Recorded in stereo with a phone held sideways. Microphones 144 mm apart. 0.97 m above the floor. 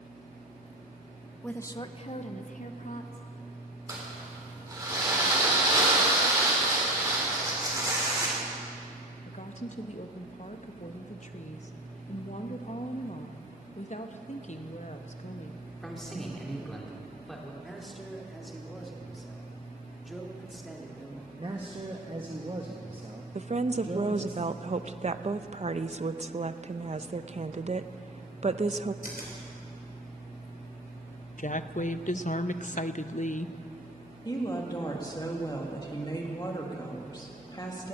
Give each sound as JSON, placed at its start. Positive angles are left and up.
{"t": 1.4, "sound": "a woman speaking", "side_deg": 5, "distance_m": 0.6}
{"t": 3.9, "sound": "crumpling", "side_deg": -25, "distance_m": 3.5}
{"t": 9.2, "sound": "a woman speaking", "side_deg": 50, "distance_m": 0.9}
{"t": 15.8, "sound": "a man speaking", "side_deg": 5, "distance_m": 2.5}
{"t": 17.6, "sound": "a man speaking", "side_deg": 0, "distance_m": 1.9}
{"t": 21.4, "sound": "a man speaking", "side_deg": -35, "distance_m": 1.0}
{"t": 23.4, "sound": "a woman speaking", "side_deg": -45, "distance_m": 0.5}
{"t": 29.0, "sound": "a finger snap", "side_deg": 80, "distance_m": 3.5}
{"t": 31.4, "sound": "a woman speaking", "side_deg": 55, "distance_m": 0.5}
{"t": 34.2, "sound": "a woman speaking", "side_deg": 25, "distance_m": 1.9}